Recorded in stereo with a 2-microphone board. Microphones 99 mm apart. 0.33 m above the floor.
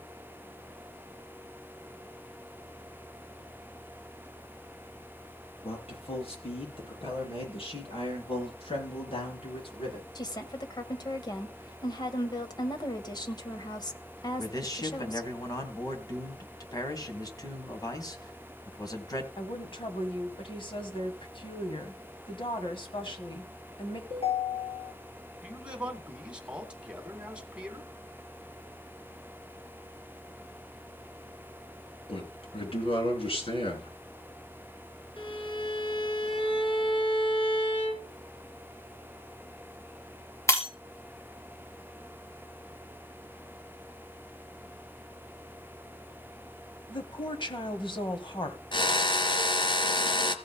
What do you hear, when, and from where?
5.6 s a man speaking: 75° left (ahead or behind), 6.5 m; by 10.1 s 65° left (ahead or behind), 9.5 m
10.2 s a woman speaking: 45° left (ahead or behind), 1.6 m
14.4 s a man speaking: 40° left (ahead or behind), 2.5 m
19.4 s a woman speaking: 60° left (ahead or behind), 2.5 m
24.1 s a ringtone: 80° left, 5.5 m
25.4 s a man speaking: 10° right (ahead or behind), 2.5 m
32.1 s a man speaking: 70° left (ahead or behind), 5 m
35.2 s a violin: 65° left (ahead or behind), 2.5 m
40.5 s breaking glass: 30° left (ahead or behind), 4 m
46.9 s a woman speaking: 55° left (ahead or behind), 2 m
48.7 s a drill: 55° left (ahead or behind), 1.3 m